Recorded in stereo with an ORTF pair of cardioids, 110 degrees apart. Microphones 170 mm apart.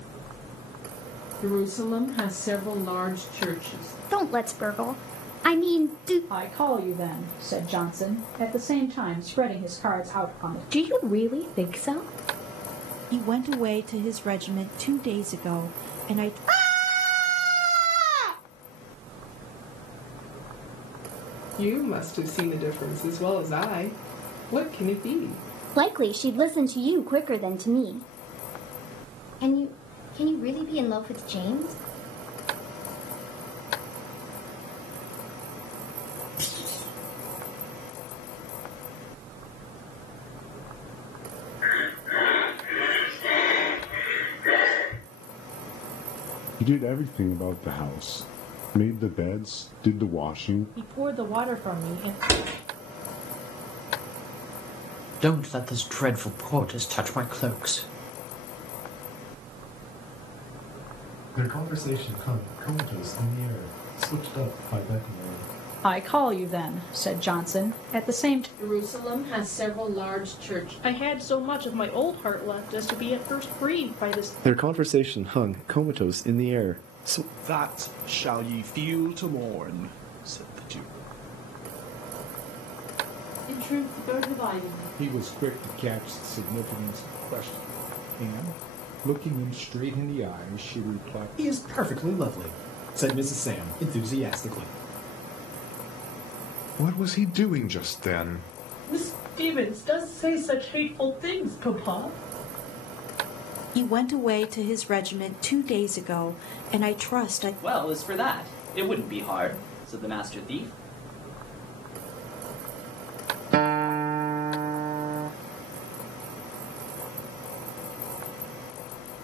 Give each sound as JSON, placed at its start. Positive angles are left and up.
{"t": 1.4, "sound": "a woman speaking", "azimuth_deg": 15, "distance_m": 1.7}
{"t": 4.1, "sound": "a woman speaking", "azimuth_deg": 5, "distance_m": 1.0}
{"t": 6.3, "sound": "a woman speaking", "azimuth_deg": -45, "distance_m": 1.4}
{"t": 10.7, "sound": "a woman speaking", "azimuth_deg": 5, "distance_m": 1.2}
{"t": 13.1, "sound": "a woman speaking", "azimuth_deg": -45, "distance_m": 0.5}
{"t": 16.5, "sound": "a scream", "azimuth_deg": -50, "distance_m": 0.7}
{"t": 21.6, "sound": "a woman speaking", "azimuth_deg": 40, "distance_m": 1.8}
{"t": 25.8, "sound": "a woman speaking", "azimuth_deg": -30, "distance_m": 0.9}
{"t": 29.4, "sound": "a woman speaking", "azimuth_deg": 65, "distance_m": 1.8}
{"t": 36.4, "sound": "a clunk", "azimuth_deg": 15, "distance_m": 3.0}
{"t": 41.6, "sound": "breathing", "azimuth_deg": 50, "distance_m": 1.4}
{"t": 46.6, "sound": "a man speaking", "azimuth_deg": 35, "distance_m": 0.5}
{"t": 50.8, "sound": "a woman speaking", "azimuth_deg": -35, "distance_m": 1.3}
{"t": 52.2, "sound": "a door slam", "azimuth_deg": -15, "distance_m": 4.0}
{"t": 55.2, "sound": "a woman speaking", "azimuth_deg": 5, "distance_m": 1.5}
{"t": 61.4, "sound": "a man speaking", "azimuth_deg": 25, "distance_m": 5.5}
{"t": 65.8, "sound": "a woman speaking", "azimuth_deg": 0, "distance_m": 1.1}
{"t": 68.6, "sound": "a woman speaking", "azimuth_deg": 5, "distance_m": 3.5}
{"t": 70.8, "sound": "a woman speaking", "azimuth_deg": 40, "distance_m": 1.5}
{"t": 74.5, "sound": "a man speaking", "azimuth_deg": -45, "distance_m": 0.6}
{"t": 77.3, "sound": "a woman speaking", "azimuth_deg": -70, "distance_m": 0.9}
{"t": 83.5, "sound": "a woman speaking", "azimuth_deg": 50, "distance_m": 3.0}
{"t": 85.0, "sound": "a man speaking", "azimuth_deg": -40, "distance_m": 0.9}
{"t": 91.4, "sound": "a man speaking", "azimuth_deg": 0, "distance_m": 1.9}
{"t": 96.8, "sound": "a man speaking", "azimuth_deg": 65, "distance_m": 0.9}
{"t": 98.9, "sound": "a woman speaking", "azimuth_deg": 15, "distance_m": 5.0}
{"t": 103.8, "sound": "a woman speaking", "azimuth_deg": 70, "distance_m": 0.8}
{"t": 107.6, "sound": "a man speaking", "azimuth_deg": 0, "distance_m": 3.0}
{"t": 113.5, "sound": "a guitar", "azimuth_deg": -60, "distance_m": 1.0}